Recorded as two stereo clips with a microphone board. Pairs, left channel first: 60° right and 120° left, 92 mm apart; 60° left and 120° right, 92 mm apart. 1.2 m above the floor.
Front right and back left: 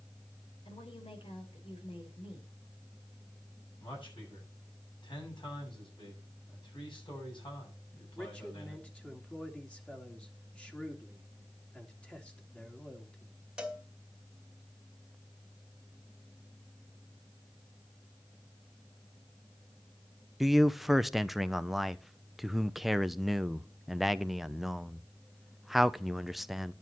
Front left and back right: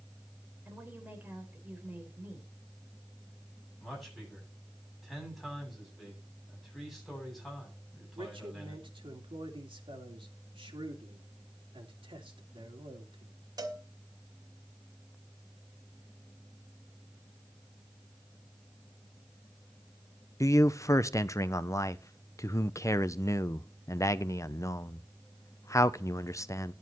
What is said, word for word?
And what do you make out that you've made me? Much bigger. Ten times as big. And three stories high. Richard meant to employ these fellows shrewdly and to test their loyalty. To you first entering on life, to whom care is new and agony unknown, how can you understand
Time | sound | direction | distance
0.7 | a woman speaking | 50° right | 4 m
3.8 | a man speaking | 30° right | 8.5 m
8.2 | a man speaking | 140° right | 2.5 m
13.6 | a cowbell | 160° right | 1.9 m
20.4 | a man speaking | 30° left | 0.7 m